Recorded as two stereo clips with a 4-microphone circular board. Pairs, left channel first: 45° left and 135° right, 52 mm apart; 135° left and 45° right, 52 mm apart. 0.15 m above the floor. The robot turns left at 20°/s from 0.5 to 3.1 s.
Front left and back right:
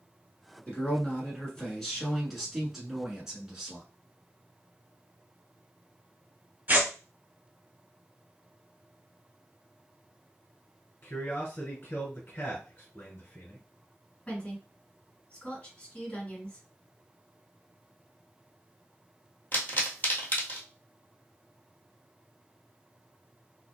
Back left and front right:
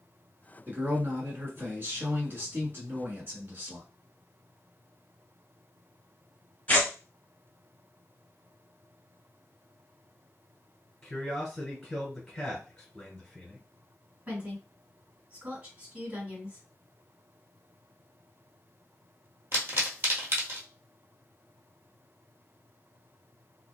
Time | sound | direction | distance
0.7 | a man speaking | 10° right | 1.3 m
6.7 | tearing paper | 175° right | 0.8 m
11.0 | a man speaking | 60° left | 1.3 m
14.3 | a woman speaking | 5° right | 2.0 m
19.5 | a pop | 5° right | 1.2 m